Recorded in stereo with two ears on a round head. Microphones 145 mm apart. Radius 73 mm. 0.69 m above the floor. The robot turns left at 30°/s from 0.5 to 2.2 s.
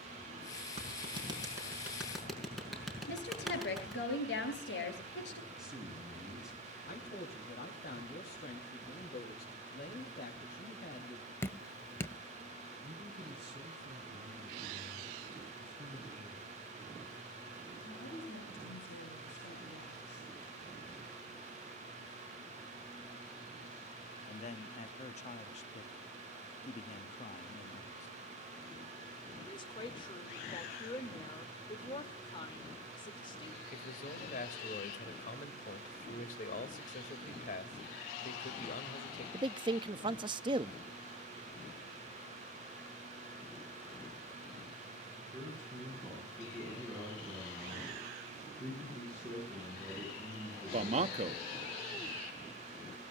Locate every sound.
0.8 s a clap: 45° right (ahead or behind), 5.5 m; by 4.0 s centre (ahead or behind), 5.5 m
3.1 s a woman speaking: 80° left, 9.5 m
5.5 s a man speaking: 5° right (ahead or behind), 7 m
6.9 s a man speaking: 60° left (ahead or behind), 4 m
11.4 s dripping: 15° left (ahead or behind), 0.8 m
12.8 s a man speaking: 35° right (ahead or behind), 5 m
17.8 s a woman speaking: 70° left (ahead or behind), 9 m
24.3 s a man speaking: 45° left (ahead or behind), 0.9 m
29.4 s a woman speaking: 30° left (ahead or behind), 3 m
33.7 s a man speaking: 55° left (ahead or behind), 3 m
39.3 s a man speaking: 30° right (ahead or behind), 0.5 m
45.2 s a man speaking: 5° left (ahead or behind), 10 m
50.7 s a man speaking: 40° right (ahead or behind), 0.6 m